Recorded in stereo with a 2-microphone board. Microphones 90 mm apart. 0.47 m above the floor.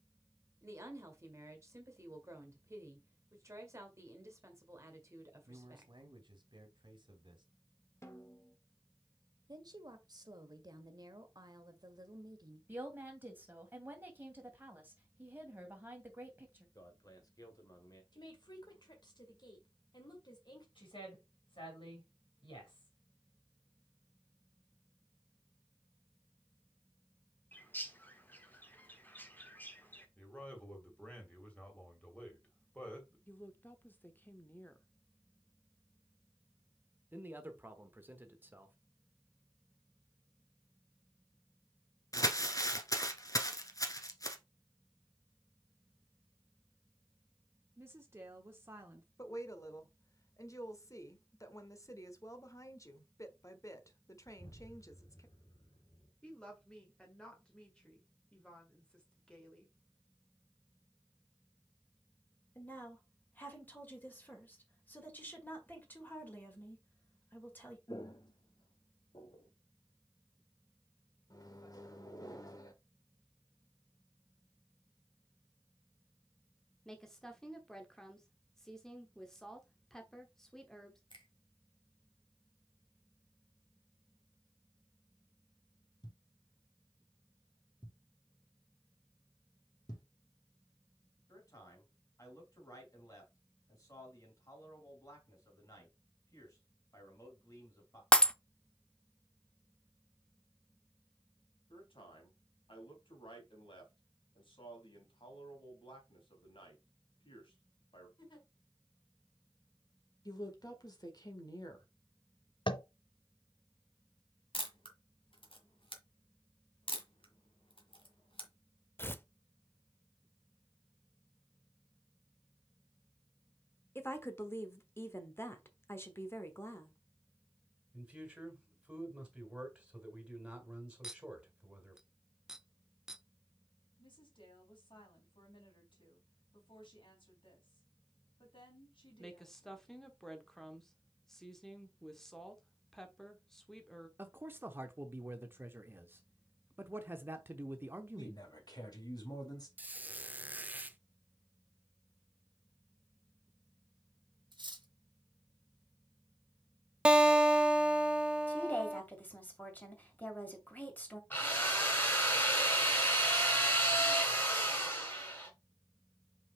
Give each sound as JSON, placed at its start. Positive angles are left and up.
{"t": 0.6, "sound": "a woman speaking", "side_deg": -35, "distance_m": 1.8}
{"t": 5.5, "sound": "a man speaking", "side_deg": -60, "distance_m": 1.7}
{"t": 8.0, "sound": "a snare drum", "side_deg": 30, "distance_m": 1.1}
{"t": 9.5, "sound": "a woman speaking", "side_deg": -50, "distance_m": 1.3}
{"t": 12.7, "sound": "a woman speaking", "side_deg": -25, "distance_m": 2.0}
{"t": 16.8, "sound": "a man speaking", "side_deg": 45, "distance_m": 2.0}
{"t": 18.1, "sound": "a woman speaking", "side_deg": 55, "distance_m": 2.0}
{"t": 20.8, "sound": "a woman speaking", "side_deg": 65, "distance_m": 3.0}
{"t": 27.5, "sound": "a bird", "side_deg": 20, "distance_m": 1.1}
{"t": 30.2, "sound": "a man speaking", "side_deg": 15, "distance_m": 2.5}
{"t": 33.3, "sound": "a woman speaking", "side_deg": 20, "distance_m": 0.9}
{"t": 37.1, "sound": "a man speaking", "side_deg": -20, "distance_m": 1.2}
{"t": 42.1, "sound": "crumpling", "side_deg": 40, "distance_m": 1.1}
{"t": 47.8, "sound": "a woman speaking", "side_deg": -30, "distance_m": 1.0}
{"t": 49.2, "sound": "a woman speaking", "side_deg": 35, "distance_m": 1.1}
{"t": 54.3, "sound": "an explosion", "side_deg": 85, "distance_m": 3.0}
{"t": 56.2, "sound": "a woman speaking", "side_deg": 10, "distance_m": 1.7}
{"t": 62.5, "sound": "a woman speaking", "side_deg": 20, "distance_m": 2.0}
{"t": 67.9, "sound": "footsteps", "side_deg": 40, "distance_m": 0.5}
{"t": 71.3, "sound": "a microwave", "side_deg": 45, "distance_m": 1.1}
{"t": 76.8, "sound": "a woman speaking", "side_deg": 5, "distance_m": 1.0}
{"t": 81.1, "sound": "a finger snap", "side_deg": 65, "distance_m": 2.0}
{"t": 86.0, "sound": "a thud", "side_deg": 50, "distance_m": 2.5}
{"t": 91.3, "sound": "a man speaking", "side_deg": 40, "distance_m": 4.0}
{"t": 98.1, "sound": "breaking glass", "side_deg": 10, "distance_m": 0.6}
{"t": 101.7, "sound": "a man speaking", "side_deg": 70, "distance_m": 3.0}
{"t": 108.2, "sound": "a giggle", "side_deg": 60, "distance_m": 3.0}
{"t": 110.2, "sound": "a woman speaking", "side_deg": 50, "distance_m": 1.7}
{"t": 112.7, "sound": "tapping", "side_deg": 65, "distance_m": 0.6}
{"t": 114.5, "sound": "a camera shutter", "side_deg": 80, "distance_m": 1.7}
{"t": 119.0, "sound": "tearing paper", "side_deg": 25, "distance_m": 0.5}
{"t": 124.0, "sound": "a woman speaking", "side_deg": 30, "distance_m": 1.2}
{"t": 127.9, "sound": "a man speaking", "side_deg": -10, "distance_m": 2.5}
{"t": 131.0, "sound": "a clink", "side_deg": -5, "distance_m": 0.5}
{"t": 134.0, "sound": "a woman speaking", "side_deg": 70, "distance_m": 3.5}
{"t": 139.2, "sound": "a woman speaking", "side_deg": 5, "distance_m": 1.2}
{"t": 144.2, "sound": "a man speaking", "side_deg": -25, "distance_m": 0.8}
{"t": 148.1, "sound": "a man speaking", "side_deg": 50, "distance_m": 2.5}
{"t": 149.8, "sound": "a squeak", "side_deg": -20, "distance_m": 0.5}
{"t": 154.5, "sound": "cutlery clinking", "side_deg": -60, "distance_m": 0.9}
{"t": 157.1, "sound": "a guitar", "side_deg": -10, "distance_m": 0.5}
{"t": 158.5, "sound": "a woman speaking", "side_deg": 20, "distance_m": 2.0}
{"t": 161.3, "sound": "a drill", "side_deg": 20, "distance_m": 3.5}